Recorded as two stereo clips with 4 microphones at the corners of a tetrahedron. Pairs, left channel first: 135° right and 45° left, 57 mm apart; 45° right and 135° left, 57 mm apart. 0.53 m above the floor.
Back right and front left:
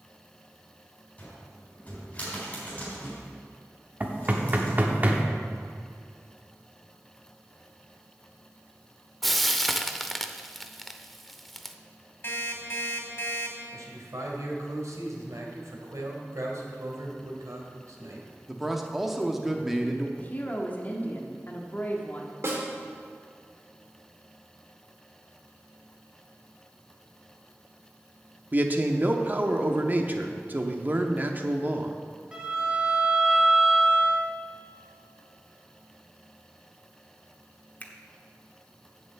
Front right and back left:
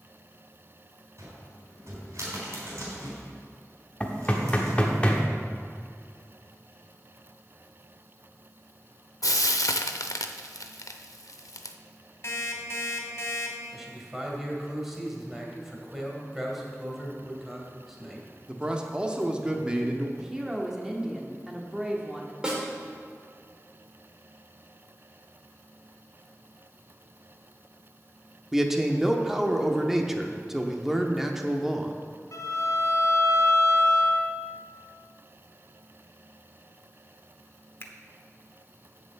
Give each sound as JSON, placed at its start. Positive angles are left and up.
{"t": 1.2, "sound": "a cupboard door", "azimuth_deg": 160, "distance_m": 4.0}
{"t": 4.0, "sound": "knocking", "azimuth_deg": 10, "distance_m": 1.1}
{"t": 9.2, "sound": "frying", "azimuth_deg": -45, "distance_m": 0.6}
{"t": 12.2, "sound": "an alarm clock", "azimuth_deg": -90, "distance_m": 1.9}
{"t": 13.7, "sound": "a man speaking", "azimuth_deg": 50, "distance_m": 2.0}
{"t": 18.5, "sound": "a man speaking", "azimuth_deg": 120, "distance_m": 0.8}
{"t": 20.2, "sound": "a woman speaking", "azimuth_deg": -155, "distance_m": 1.2}
{"t": 22.4, "sound": "a snare drum", "azimuth_deg": 65, "distance_m": 2.0}
{"t": 28.5, "sound": "a man speaking", "azimuth_deg": 55, "distance_m": 0.8}
{"t": 32.3, "sound": "a violin", "azimuth_deg": -25, "distance_m": 1.7}
{"t": 37.8, "sound": "a finger snap", "azimuth_deg": -85, "distance_m": 1.0}